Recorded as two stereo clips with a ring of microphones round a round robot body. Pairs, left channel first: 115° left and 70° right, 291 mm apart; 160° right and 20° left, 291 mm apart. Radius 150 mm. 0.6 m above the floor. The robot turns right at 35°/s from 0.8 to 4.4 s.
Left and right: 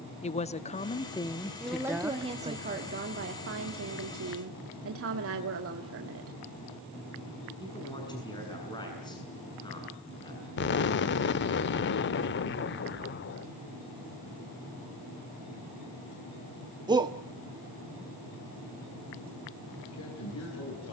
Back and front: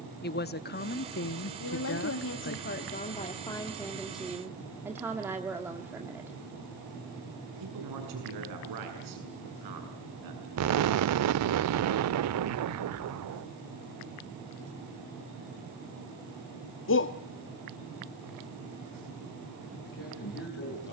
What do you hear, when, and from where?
0.2 s a woman speaking: 170° left, 1.0 m; by 2.6 s 130° right, 1.0 m
1.6 s a woman speaking: 155° right, 1.7 m; by 6.4 s 55° right, 1.7 m
7.6 s a man speaking: 35° left, 7 m
10.6 s an explosion: 60° left, 0.8 m
16.9 s a shout: 135° right, 1.0 m
19.9 s a man speaking: 150° left, 9 m